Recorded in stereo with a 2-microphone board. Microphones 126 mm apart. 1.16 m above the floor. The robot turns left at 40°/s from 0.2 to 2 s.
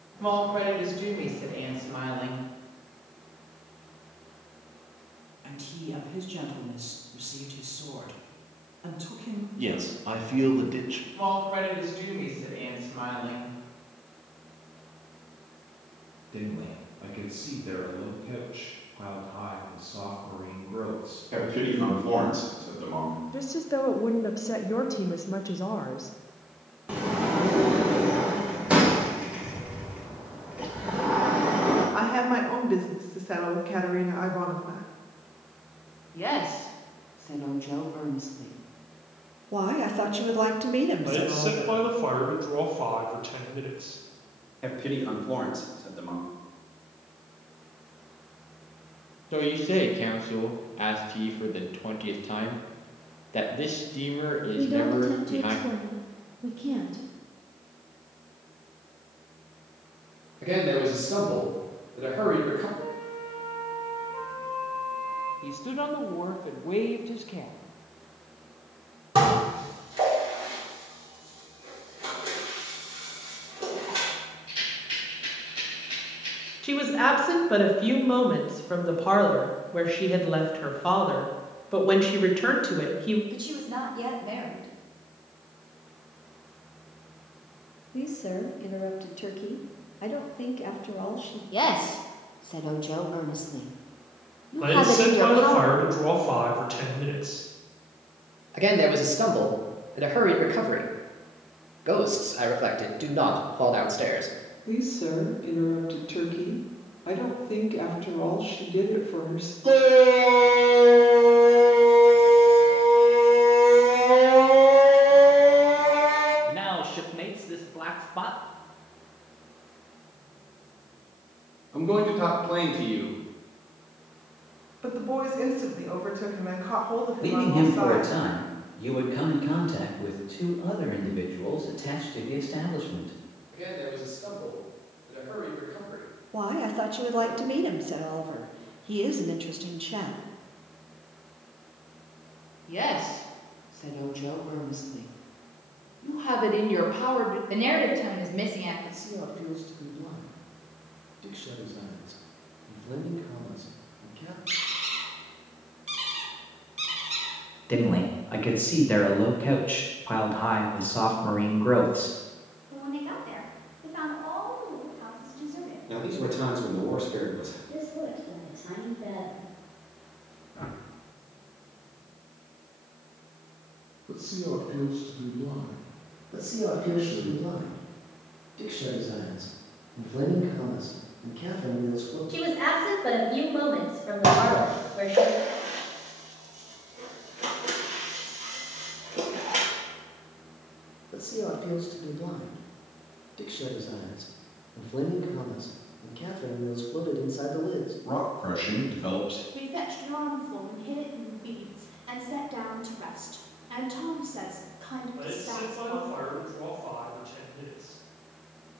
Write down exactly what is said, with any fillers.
Small credit is due me, said Anne, smiling. And he of his gentleness received his sword, and took him... Yes, I feel the ditch. Small credit is due me, said Anne, smiling. Dimly, I could see there a low couch, piled high with soft marine growths. Have pity on Florence, said the monk. Just as though it wouldn't upset your team as much as ours. I have my own business to settle with Katerina Ivanovna. Yes, said Ojo earnestly. Why, I thought you would like to meet him, said Oliver. I had sit by the fire to draw five or ten minutes. Have pity on Florence, said the monk. So you say, Counsel, asked he for the twentieth time, that this steamer is we never don't attempt behind... to explain. We can't. Again there was a stumble, but a hurried recovery. He stood on the wharf and waved his cap. She was absent but a few moments from the parlor where she had left her father, but when she returned to it, he... But she was not yet married. Please, sir, interrupted Turkey. I don't think, after all, she... Yes, said Ojo earnestly. You I had sit by the fire to draw five or ten minutes. Again there was a stumble, and a hurried recovery. Ghosts, I reflected, do not fall downstairs. Please, sir, interrupted Turkey. I don't think, after all, she did it for herself. Now, shipmates, this black spot. I'm going to talk plain to you. But the boys instantly overtook him and caught hold of him. Leaving him for a time, you would come in contact with two other individuals attached to the establishment. Again, there was a stumble, but a hurried recovery. Why, I thought you would like to meet him, said Oliver. He is an interesting chap. Yes, said Ojo earnestly. You have it in your power to... The narrative tone is missing. I can see how it feels to be blind. Dick shut his eyes, and flaming comments, and kept... Dimly, I could see there a low couch, piled high with soft marine growths. But when they got there, they found all the little houses deserted. Now these were times when the war spirit was... This looked like a tiny fathom. Let's see how it feels to be blind. Let's see how it feels to be blind. Dick shut his eyes, and flaming comments, and Catherine Wheels looked... She was absent but a few moments from the parlor, where she... Let's see how it feels to be blind. Dick shut his eyes, and flaming comments, and Catherine Wheels floated inside the lids. Rock crushing developed. We fetched an armful and hid it in the weeds, and sat down to rest. And Tom says, kind of sad. Let it sit by the fire to draw five or ten minutes.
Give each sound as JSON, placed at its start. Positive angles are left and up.
{"t": 0.2, "sound": "a woman speaking", "azimuth_deg": -15, "distance_m": 1.7}
{"t": 5.4, "sound": "a woman speaking", "side_deg": -60, "distance_m": 1.2}
{"t": 9.6, "sound": "a man speaking", "side_deg": -70, "distance_m": 0.8}
{"t": 11.2, "sound": "a woman speaking", "side_deg": -65, "distance_m": 3.0}
{"t": 16.3, "sound": "a man speaking", "side_deg": -45, "distance_m": 1.1}
{"t": 21.3, "sound": "a man speaking", "side_deg": -75, "distance_m": 3.0}
{"t": 23.3, "sound": "a woman speaking", "side_deg": 25, "distance_m": 0.5}
{"t": 26.9, "sound": "a sliding door", "side_deg": -10, "distance_m": 1.1}
{"t": 31.9, "sound": "a woman speaking", "side_deg": -10, "distance_m": 1.1}
{"t": 36.1, "sound": "a woman speaking", "side_deg": 20, "distance_m": 0.9}
{"t": 39.5, "sound": "a woman speaking", "side_deg": -60, "distance_m": 0.7}
{"t": 41.0, "sound": "a man speaking", "side_deg": -45, "distance_m": 1.0}
{"t": 44.6, "sound": "a man speaking", "side_deg": 0, "distance_m": 1.6}
{"t": 49.3, "sound": "a man speaking", "side_deg": 65, "distance_m": 0.7}
{"t": 54.6, "sound": "a woman speaking", "side_deg": -20, "distance_m": 0.8}
{"t": 60.4, "sound": "a man speaking", "side_deg": -70, "distance_m": 1.2}
{"t": 62.8, "sound": "a flute", "side_deg": -65, "distance_m": 1.8}
{"t": 65.4, "sound": "a woman speaking", "side_deg": 55, "distance_m": 0.6}
{"t": 69.2, "sound": "dishes clattering", "side_deg": -45, "distance_m": 1.8}
{"t": 74.5, "sound": "a rattle", "side_deg": -55, "distance_m": 3.0}
{"t": 76.6, "sound": "a woman speaking", "side_deg": 5, "distance_m": 1.0}
{"t": 83.3, "sound": "a woman speaking", "side_deg": -40, "distance_m": 1.2}
{"t": 87.9, "sound": "a woman speaking", "side_deg": 75, "distance_m": 0.8}
{"t": 91.5, "sound": "a woman speaking", "side_deg": 40, "distance_m": 0.7}
{"t": 94.6, "sound": "a man speaking", "side_deg": -5, "distance_m": 1.5}
{"t": 98.5, "sound": "a man speaking", "side_deg": -70, "distance_m": 0.8}
{"t": 104.7, "sound": "a woman speaking", "side_deg": 50, "distance_m": 1.1}
{"t": 109.6, "sound": "a shout", "side_deg": -55, "distance_m": 1.4}
{"t": 116.5, "sound": "a man speaking", "side_deg": 10, "distance_m": 0.6}
{"t": 121.7, "sound": "a man speaking", "side_deg": -10, "distance_m": 1.8}
{"t": 124.8, "sound": "a woman speaking", "side_deg": -15, "distance_m": 1.3}
{"t": 127.2, "sound": "a man speaking", "side_deg": 60, "distance_m": 1.3}
{"t": 133.5, "sound": "a man speaking", "side_deg": -65, "distance_m": 3.0}
{"t": 136.3, "sound": "a woman speaking", "side_deg": -50, "distance_m": 0.7}
{"t": 142.7, "sound": "a woman speaking", "side_deg": 85, "distance_m": 0.9}
{"t": 147.5, "sound": "a woman speaking", "side_deg": -80, "distance_m": 1.1}
{"t": 148.8, "sound": "a man speaking", "side_deg": -60, "distance_m": 1.3}
{"t": 154.5, "sound": "a squeak", "side_deg": -65, "distance_m": 0.9}
{"t": 157.7, "sound": "a man speaking", "side_deg": 15, "distance_m": 1.0}
{"t": 162.7, "sound": "a woman speaking", "side_deg": -70, "distance_m": 1.6}
{"t": 165.9, "sound": "a man speaking", "side_deg": -55, "distance_m": 2.0}
{"t": 167.7, "sound": "a woman speaking", "side_deg": -80, "distance_m": 2.5}
{"t": 170.6, "sound": "a whoosh", "side_deg": 35, "distance_m": 0.7}
{"t": 174.1, "sound": "a man speaking", "side_deg": -55, "distance_m": 1.1}
{"t": 176.3, "sound": "a man speaking", "side_deg": -70, "distance_m": 2.5}
{"t": 182.3, "sound": "a woman speaking", "side_deg": 5, "distance_m": 2.0}
{"t": 184.2, "sound": "dishes clattering", "side_deg": -70, "distance_m": 0.9}
{"t": 191.1, "sound": "a man speaking", "side_deg": 45, "distance_m": 1.1}
{"t": 198.1, "sound": "a man speaking", "side_deg": 45, "distance_m": 1.4}
{"t": 199.5, "sound": "a woman speaking", "side_deg": -45, "distance_m": 1.4}
{"t": 205.2, "sound": "a man speaking", "side_deg": -55, "distance_m": 2.0}